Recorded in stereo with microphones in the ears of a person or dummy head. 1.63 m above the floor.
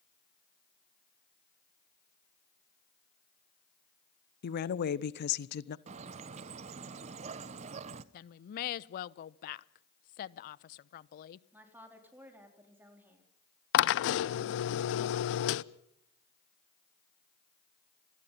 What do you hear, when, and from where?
4.4 s a woman speaking: 60° left (ahead or behind), 0.9 m
5.9 s a bird: 40° right (ahead or behind), 0.9 m
8.1 s a woman speaking: 50° left (ahead or behind), 0.8 m
11.5 s a woman speaking: 10° right (ahead or behind), 4 m
13.7 s a drill: 65° left (ahead or behind), 0.6 m